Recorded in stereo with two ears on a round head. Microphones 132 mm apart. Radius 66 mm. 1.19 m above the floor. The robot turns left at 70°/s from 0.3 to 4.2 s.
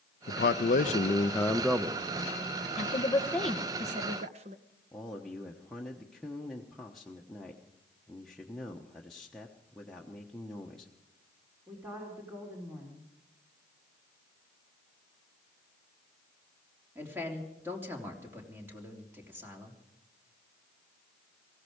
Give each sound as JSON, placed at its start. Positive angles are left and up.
{"t": 0.3, "sound": "a man speaking", "azimuth_deg": 95, "distance_m": 0.7}
{"t": 2.8, "sound": "a woman speaking", "side_deg": 45, "distance_m": 0.9}
{"t": 4.9, "sound": "a man speaking", "side_deg": 0, "distance_m": 1.0}
{"t": 11.7, "sound": "a woman speaking", "side_deg": -15, "distance_m": 3.0}
{"t": 16.9, "sound": "a man speaking", "side_deg": -15, "distance_m": 3.0}